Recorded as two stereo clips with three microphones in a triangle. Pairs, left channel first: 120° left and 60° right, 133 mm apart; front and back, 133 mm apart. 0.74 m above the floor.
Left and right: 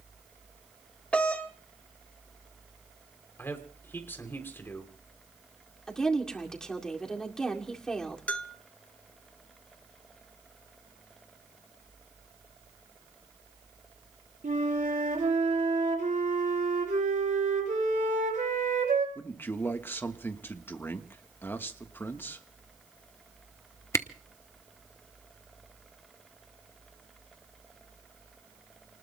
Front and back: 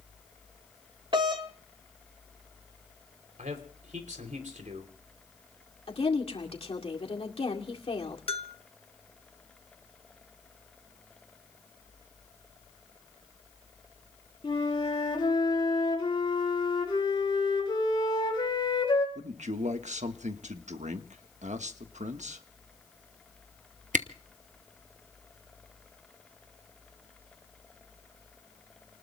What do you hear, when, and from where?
1.1 s a doorbell: 165° right, 1.5 m
3.4 s a man speaking: 165° right, 3 m
5.9 s a woman speaking: 35° left, 2 m
8.3 s a bell: 40° left, 0.9 m
14.4 s a flute: 55° right, 4 m
19.1 s a man speaking: 170° right, 1.3 m
23.9 s a camera shutter: 175° right, 0.8 m